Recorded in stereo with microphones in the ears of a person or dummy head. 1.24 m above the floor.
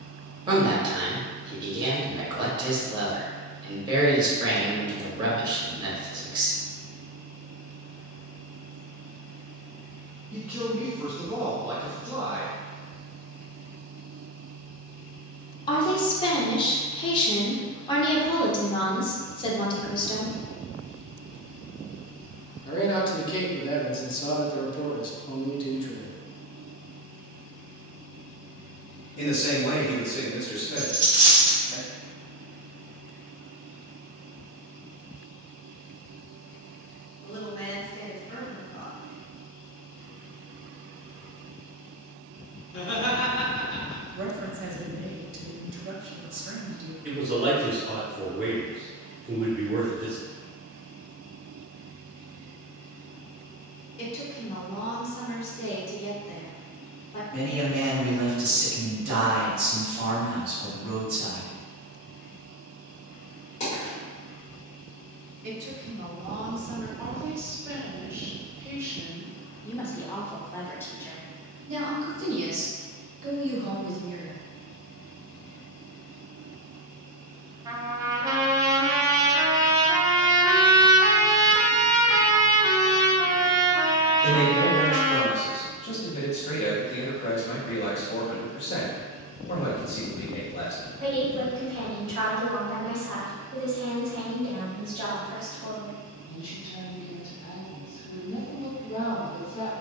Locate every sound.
0.5 s a man speaking: 25° right (ahead or behind), 1.0 m
10.3 s a man speaking: 5° right (ahead or behind), 0.6 m
15.7 s a woman speaking: 30° left (ahead or behind), 0.6 m
22.6 s a man speaking: 30° left (ahead or behind), 0.6 m
29.2 s a man speaking: 30° left (ahead or behind), 1.3 m
30.8 s a dropped coin: 40° right (ahead or behind), 1.1 m
37.2 s a woman speaking: 40° left (ahead or behind), 1.6 m
42.7 s laughter: 80° left, 1.0 m
44.1 s a woman speaking: 65° right (ahead or behind), 0.5 m
47.0 s a man speaking: 60° right (ahead or behind), 1.4 m
54.0 s a woman speaking: 35° left (ahead or behind), 0.8 m
57.3 s a man speaking: 45° right (ahead or behind), 1.3 m
63.6 s a dropped coin: 40° left (ahead or behind), 1.4 m
65.4 s a woman speaking: 65° right (ahead or behind), 1.5 m
67.0 s a woman speaking: 15° right (ahead or behind), 0.9 m
69.6 s a woman speaking: 15° left (ahead or behind), 0.6 m
71.7 s a woman speaking: 40° right (ahead or behind), 1.1 m
77.7 s a trumpet: 20° right (ahead or behind), 0.5 m
84.2 s a man speaking: 40° left (ahead or behind), 0.7 m
91.0 s a woman speaking: 40° right (ahead or behind), 1.2 m
96.2 s a woman speaking: 45° left (ahead or behind), 1.6 m